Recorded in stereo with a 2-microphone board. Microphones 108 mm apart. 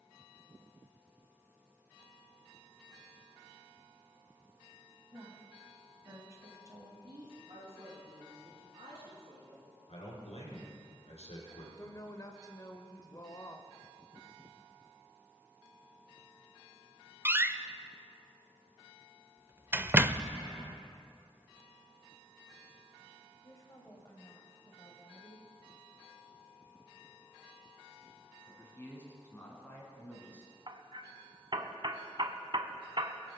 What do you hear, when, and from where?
5.1 s a woman speaking: 30° right (ahead or behind), 2 m
7.0 s a man speaking: 45° right (ahead or behind), 5 m
9.9 s a man speaking: 70° left (ahead or behind), 4.5 m
11.8 s a woman speaking: 35° left (ahead or behind), 0.9 m
17.2 s a door slam: 20° right (ahead or behind), 0.5 m
23.4 s a woman speaking: 35° left (ahead or behind), 1.4 m
28.5 s a man speaking: 15° left (ahead or behind), 4 m
30.7 s hammering: 45° right (ahead or behind), 0.8 m